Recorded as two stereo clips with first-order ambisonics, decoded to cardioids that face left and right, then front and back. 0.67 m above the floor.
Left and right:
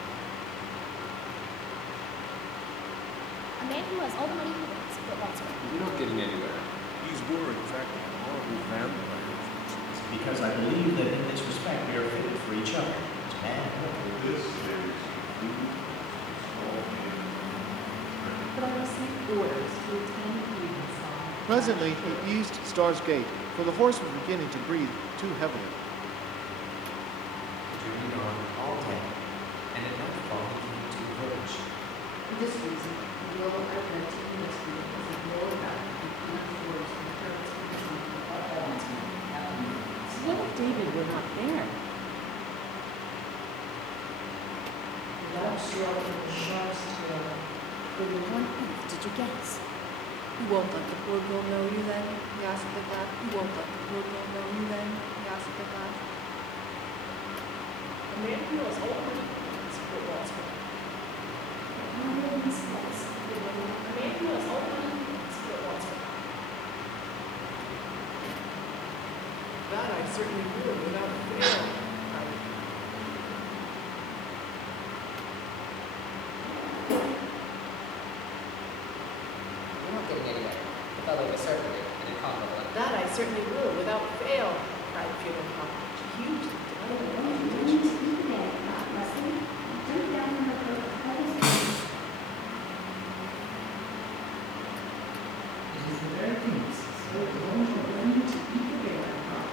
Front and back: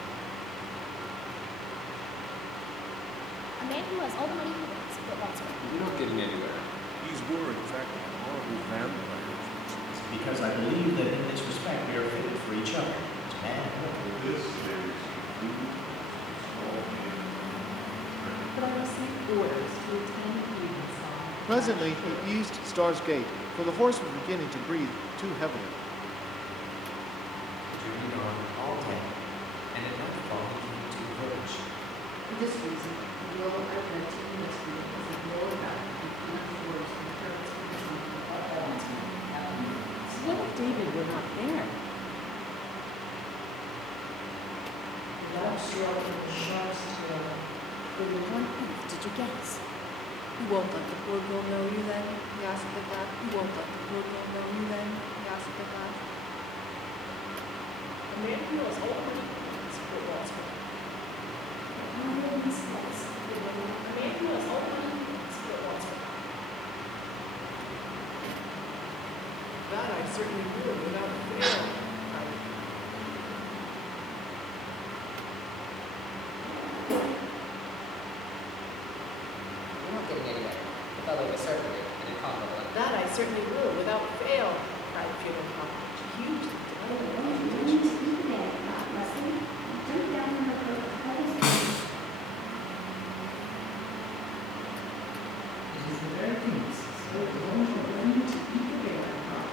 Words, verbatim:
A man who has all the money he wants, but wants it. You're not getting anywhere. He's worried, in fact, horrible vampires. Because I believe that in this respect we are fitted for each other. As man and woman. This is food, small and but I received orders to attend Evensong. Presently, he eased Star's gait, for the horse was beginning to breathe too heavily. Journeyed on all day, and at nightfall he came to the village. For this reason, the will I read to you this week is a will about the force and occurrence of the truth of all elements of the What if David were not there? Without strong the sharp's tail. Then what on earth did you guess? You won't let the poor girl know you then? He asked the glass. You won't let the poor girl know you then? He asked the glass. A man who knows all the money is what wants her. A man who knows all the money is what wants her. That I certainly will, without fail. You're not getting anywhere. The fellow was certainly in a combo. That I certainly will, without fail, cried Funeral. Huge. It is the very thing. So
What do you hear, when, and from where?
3.6 s a woman speaking: 40° left, 1.2 m
5.6 s a man speaking: 20° left, 1.5 m
7.0 s a man speaking: 120° left, 1.0 m
9.9 s a man speaking: 55° left, 3.5 m
14.0 s a man speaking: 85° left, 4 m
18.6 s a woman speaking: 5° right, 1.5 m
21.5 s a man speaking: 85° right, 0.6 m
27.7 s a man speaking: 30° left, 4 m
32.3 s a woman speaking: 115° left, 5.5 m
38.3 s a man speaking: 20° left, 5 m
40.2 s a woman speaking: 55° right, 0.9 m
45.2 s a woman speaking: 10° left, 7.5 m
48.2 s a woman speaking: 50° left, 1.0 m
50.4 s a woman speaking: 55° right, 1.2 m
53.2 s a woman speaking: 5° left, 1.4 m
58.1 s a woman speaking: 20° left, 3 m
61.8 s a woman speaking: 45° right, 7.5 m
63.8 s a woman speaking: straight ahead, 2.5 m
69.7 s a woman speaking: 50° left, 2.5 m
71.4 s a gasp: 110° right, 0.9 m
76.4 s a drawer: 65° left, 4 m
79.8 s a man speaking: 65° left, 3.5 m
82.7 s a woman speaking: 15° left, 2.5 m
86.9 s a woman speaking: 95° left, 5 m
91.4 s a snare drum: 40° left, 2.5 m
95.7 s a man speaking: 40° right, 8.5 m
97.1 s a woman speaking: 25° right, 7.5 m